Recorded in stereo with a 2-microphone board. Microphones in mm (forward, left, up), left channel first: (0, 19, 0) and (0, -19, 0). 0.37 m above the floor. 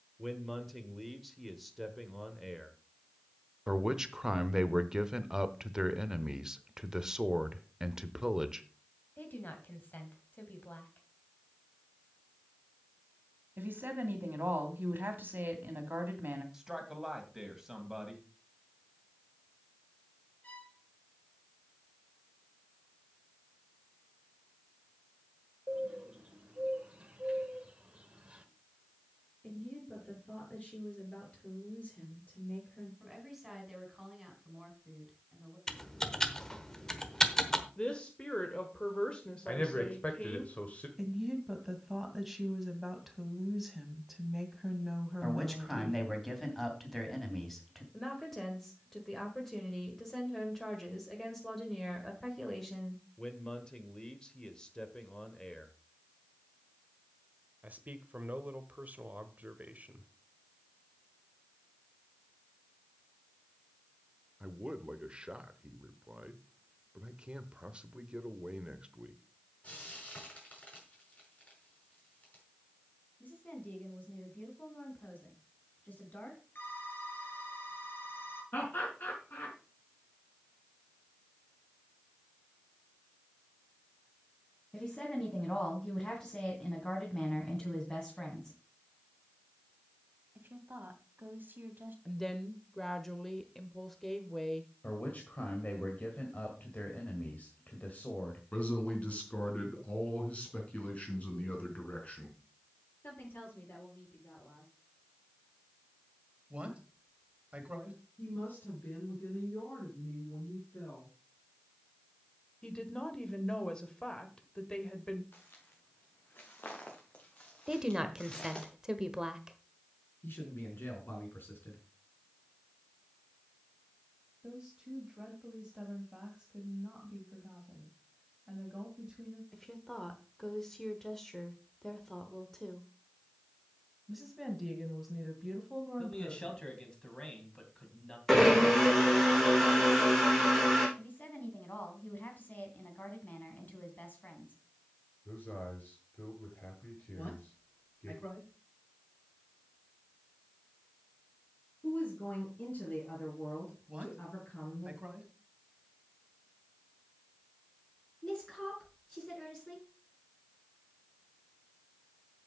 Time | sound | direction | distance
0.2 | a man speaking | 5° left (ahead or behind) | 1.3 m
3.7 | a man speaking | 15° right (ahead or behind) | 0.8 m
9.2 | a woman speaking | 60° left (ahead or behind) | 2.5 m
13.6 | a woman speaking | 65° right (ahead or behind) | 2 m
16.5 | a man speaking | 10° right (ahead or behind) | 2.5 m
20.4 | a violin | 45° left (ahead or behind) | 1.9 m
25.7 | a bird | 30° right (ahead or behind) | 1.1 m
29.4 | a woman speaking | 40° left (ahead or behind) | 5 m
33.0 | a woman speaking | 5° right (ahead or behind) | 4 m
35.7 | typing on a keyboard | 15° left (ahead or behind) | 1.0 m
37.8 | a woman speaking | 30° left (ahead or behind) | 1.3 m
39.5 | a man speaking | 40° left (ahead or behind) | 1.4 m
41.0 | a woman speaking | 5° right (ahead or behind) | 2 m
45.2 | a man speaking | 5° left (ahead or behind) | 2.5 m
47.9 | a woman speaking | 10° left (ahead or behind) | 1.7 m
53.2 | a man speaking | 25° left (ahead or behind) | 1.3 m
57.6 | a man speaking | 45° right (ahead or behind) | 1.1 m
64.4 | a man speaking | 25° right (ahead or behind) | 0.9 m
69.6 | frying | 45° left (ahead or behind) | 5.5 m
73.2 | a woman speaking | 55° left (ahead or behind) | 3 m
76.5 | a phone ringing | 85° left | 3.5 m
78.5 | laughter | 65° left (ahead or behind) | 5 m
84.7 | a woman speaking | 30° left (ahead or behind) | 2.5 m
90.3 | a woman speaking | 60° right (ahead or behind) | 2 m
92.0 | a woman speaking | 10° left (ahead or behind) | 1.0 m
94.8 | a man speaking | 50° left (ahead or behind) | 1.9 m
98.5 | a man speaking | 40° left (ahead or behind) | 3.5 m
103.0 | a woman speaking | 70° left (ahead or behind) | 7 m
106.5 | a man speaking | 35° right (ahead or behind) | 2 m
108.2 | a woman speaking | 65° left (ahead or behind) | 4.5 m
112.6 | a woman speaking | 25° left (ahead or behind) | 1.6 m
115.3 | footsteps | 85° left | 3.5 m
117.7 | a woman speaking | 15° right (ahead or behind) | 1.0 m
120.2 | a man speaking | 75° left (ahead or behind) | 3.5 m
124.4 | a woman speaking | 10° right (ahead or behind) | 2.5 m
129.5 | a woman speaking | 10° left (ahead or behind) | 1.2 m
134.1 | a woman speaking | centre (ahead or behind) | 2 m
136.0 | a man speaking | 25° left (ahead or behind) | 3 m
138.3 | a blender | 10° left (ahead or behind) | 3.5 m
141.0 | a woman speaking | 55° left (ahead or behind) | 2.5 m
145.2 | a man speaking | 55° left (ahead or behind) | 5.5 m
147.1 | a man speaking | 65° left (ahead or behind) | 6.5 m
151.8 | a woman speaking | 50° left (ahead or behind) | 4.5 m
153.9 | a man speaking | 30° right (ahead or behind) | 2 m
158.2 | a woman speaking | 30° left (ahead or behind) | 4.5 m